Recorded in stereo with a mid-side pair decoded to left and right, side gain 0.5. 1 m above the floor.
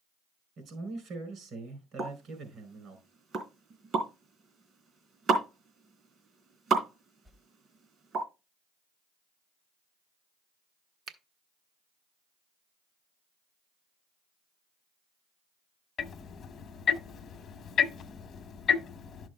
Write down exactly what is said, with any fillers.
It's only fair to say that I've given him an al-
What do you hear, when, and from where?
0.6 s a man speaking: 60° right, 4 m
2.0 s a pop: 55° right, 3 m
7.2 s a whoosh: 10° right, 0.8 m
11.1 s a finger snap: 55° right, 1.1 m
16.0 s ticking: 50° left, 0.8 m